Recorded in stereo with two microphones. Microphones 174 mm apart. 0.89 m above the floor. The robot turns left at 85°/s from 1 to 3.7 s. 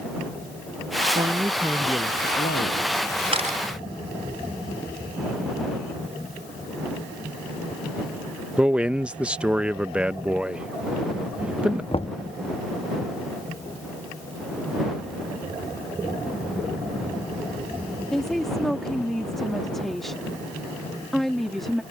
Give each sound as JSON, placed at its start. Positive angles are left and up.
{"t": 1.1, "sound": "a woman speaking", "azimuth_deg": -140}
{"t": 3.3, "sound": "a camera shutter", "side_deg": -30}
{"t": 8.6, "sound": "a man speaking", "side_deg": -5}
{"t": 11.9, "sound": "knocking", "side_deg": 35}
{"t": 18.1, "sound": "a woman speaking", "side_deg": 0}